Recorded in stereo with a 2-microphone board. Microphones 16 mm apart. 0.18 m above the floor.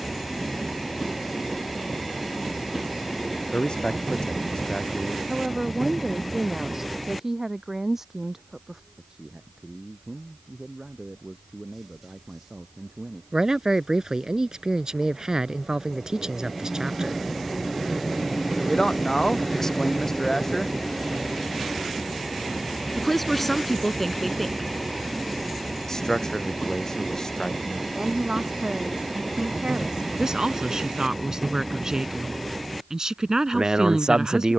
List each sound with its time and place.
3.5 s a man speaking: 85° left
5.3 s a woman speaking: 25° right (ahead or behind)
9.0 s a man speaking: 65° right (ahead or behind)
13.3 s a man speaking: 45° right (ahead or behind)
18.7 s a man speaking: 30° left (ahead or behind)
23.0 s a woman speaking: 10° left (ahead or behind)
25.9 s a man speaking: 40° left (ahead or behind)
27.9 s a woman speaking: 55° right (ahead or behind)
30.2 s a woman speaking: 45° right (ahead or behind)
33.5 s a man speaking: 60° right (ahead or behind)